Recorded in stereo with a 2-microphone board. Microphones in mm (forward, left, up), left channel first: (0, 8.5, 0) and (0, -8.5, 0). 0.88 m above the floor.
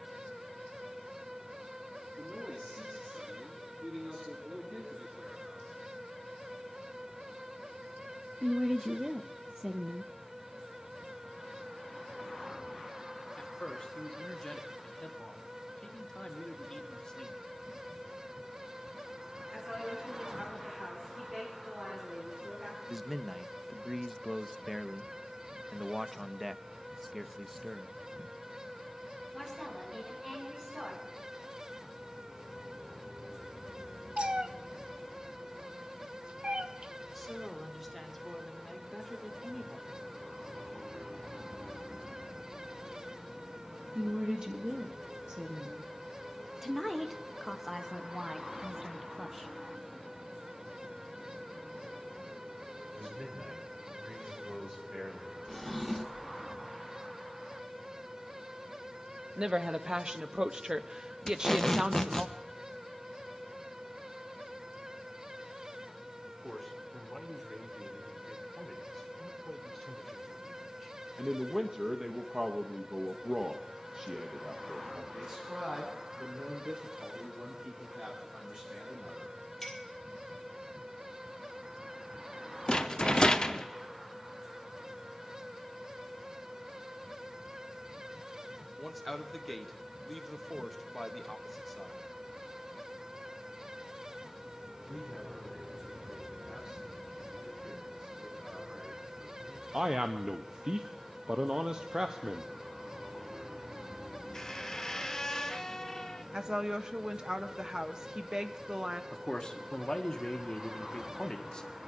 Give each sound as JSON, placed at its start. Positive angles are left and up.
{"t": 2.2, "sound": "a man speaking", "side_deg": -85, "distance_m": 8.5}
{"t": 8.4, "sound": "a woman speaking", "side_deg": -25, "distance_m": 0.5}
{"t": 13.4, "sound": "a man speaking", "side_deg": 45, "distance_m": 1.5}
{"t": 19.5, "sound": "a woman speaking", "side_deg": -40, "distance_m": 9.0}
{"t": 22.9, "sound": "a man speaking", "side_deg": -10, "distance_m": 0.6}
{"t": 29.3, "sound": "a woman speaking", "side_deg": -25, "distance_m": 6.0}
{"t": 34.2, "sound": "a cat meowing", "side_deg": -75, "distance_m": 0.5}
{"t": 37.1, "sound": "a woman speaking", "side_deg": -5, "distance_m": 2.0}
{"t": 44.0, "sound": "a woman speaking", "side_deg": -50, "distance_m": 1.5}
{"t": 46.6, "sound": "a woman speaking", "side_deg": -10, "distance_m": 1.1}
{"t": 52.9, "sound": "a man speaking", "side_deg": -45, "distance_m": 3.5}
{"t": 55.5, "sound": "a drawer", "side_deg": -5, "distance_m": 0.8}
{"t": 59.4, "sound": "a woman speaking", "side_deg": -40, "distance_m": 0.7}
{"t": 61.3, "sound": "tape being pulled", "side_deg": 25, "distance_m": 0.9}
{"t": 66.3, "sound": "a man speaking", "side_deg": 5, "distance_m": 2.5}
{"t": 71.2, "sound": "a man speaking", "side_deg": -30, "distance_m": 0.8}
{"t": 75.1, "sound": "a man speaking", "side_deg": -60, "distance_m": 4.0}
{"t": 79.6, "sound": "a clink", "side_deg": 10, "distance_m": 3.0}
{"t": 82.7, "sound": "a rattle", "side_deg": 45, "distance_m": 0.6}
{"t": 88.8, "sound": "a man speaking", "side_deg": 0, "distance_m": 1.1}
{"t": 94.8, "sound": "a man speaking", "side_deg": -35, "distance_m": 6.5}
{"t": 99.7, "sound": "a man speaking", "side_deg": -45, "distance_m": 0.6}
{"t": 104.3, "sound": "a squeak", "side_deg": 25, "distance_m": 0.6}
{"t": 106.3, "sound": "a woman speaking", "side_deg": -35, "distance_m": 0.8}
{"t": 109.1, "sound": "a man speaking", "side_deg": 50, "distance_m": 1.4}